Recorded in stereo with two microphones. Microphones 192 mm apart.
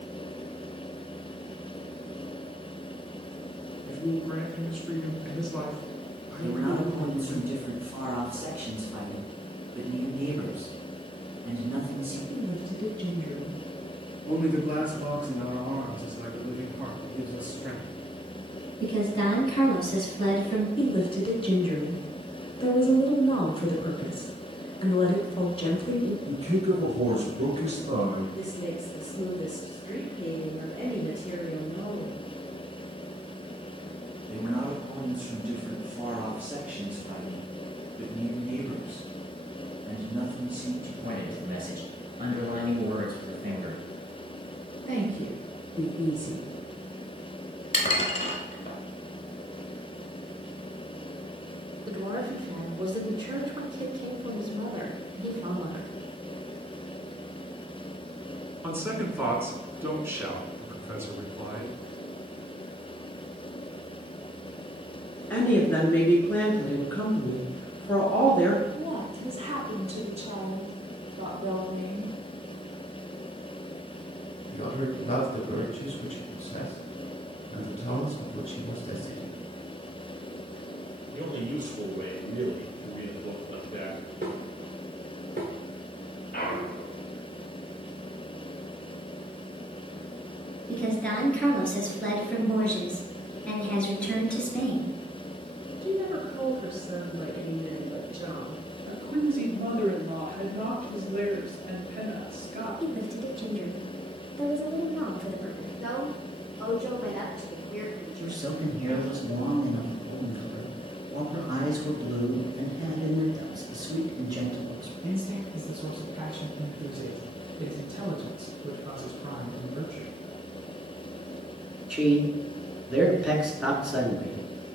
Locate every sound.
3.9 s a man speaking: centre (ahead or behind), 1.8 m
6.4 s a man speaking: 10° right (ahead or behind), 1.3 m
12.3 s a woman speaking: 30° right (ahead or behind), 1.8 m
14.2 s a man speaking: 5° right (ahead or behind), 2 m
18.8 s a woman speaking: 25° left (ahead or behind), 1.3 m
20.8 s a woman speaking: 30° left (ahead or behind), 1.1 m
26.3 s a man speaking: 35° right (ahead or behind), 1.7 m
28.4 s a woman speaking: 25° left (ahead or behind), 2 m
34.3 s a man speaking: 10° right (ahead or behind), 1.2 m
40.8 s a man speaking: 50° right (ahead or behind), 2.5 m
44.9 s a woman speaking: 40° right (ahead or behind), 2.5 m
47.7 s dishes clattering: 40° left (ahead or behind), 0.9 m
51.9 s a woman speaking: 25° right (ahead or behind), 1.1 m
58.6 s a man speaking: 10° right (ahead or behind), 1.1 m
65.3 s a woman speaking: 10° left (ahead or behind), 1.5 m
68.7 s a woman speaking: 35° right (ahead or behind), 1.3 m
74.5 s a man speaking: 35° left (ahead or behind), 1.5 m
81.1 s a man speaking: 45° right (ahead or behind), 1.7 m
84.2 s dishes clattering: 50° right (ahead or behind), 1.3 m
86.3 s a clunk: 50° left (ahead or behind), 1.1 m
90.7 s a woman speaking: 5° left (ahead or behind), 1.8 m
95.8 s a woman speaking: 30° right (ahead or behind), 1.8 m
98.9 s a woman speaking: 55° right (ahead or behind), 1.7 m
102.8 s a woman speaking: centre (ahead or behind), 1.9 m
105.8 s a woman speaking: 5° left (ahead or behind), 2.5 m
108.2 s a man speaking: 20° right (ahead or behind), 1.7 m
115.0 s a man speaking: 25° right (ahead or behind), 1.3 m
121.9 s a man speaking: 5° right (ahead or behind), 1.1 m